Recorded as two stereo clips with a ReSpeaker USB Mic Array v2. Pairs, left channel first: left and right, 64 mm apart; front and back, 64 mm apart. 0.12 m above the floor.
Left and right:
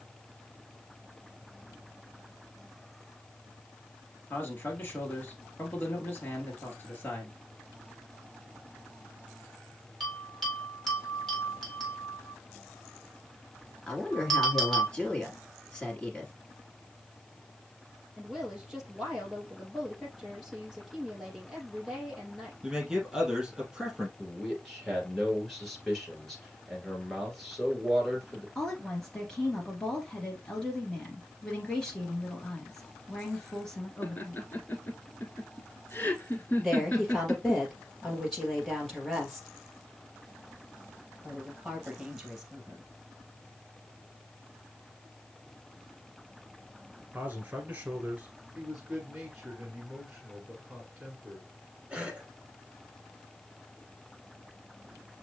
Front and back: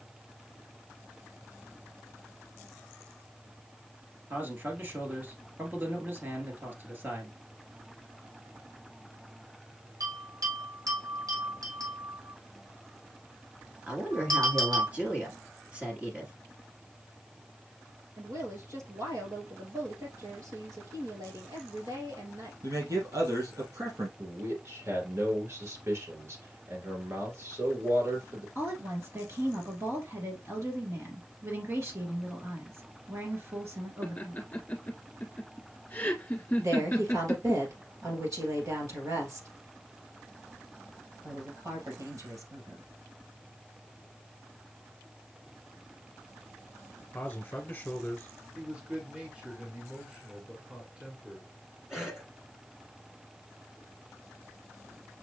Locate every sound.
4.3 s a man speaking: 135° left, 1.7 m
10.0 s a bell: 175° left, 3 m
13.9 s a woman speaking: 140° left, 1.8 m
18.2 s a woman speaking: straight behind, 4.5 m
22.6 s a man speaking: 175° right, 3 m
24.2 s a man speaking: 175° left, 2 m
28.6 s a woman speaking: 165° left, 1.8 m
34.0 s laughter: 50° left, 1.5 m
36.6 s a woman speaking: 175° left, 2.5 m
41.2 s a woman speaking: 175° right, 2 m
47.1 s a man speaking: 45° right, 1.2 m
48.5 s a man speaking: 150° right, 1.5 m
51.9 s a cough: 120° right, 1.7 m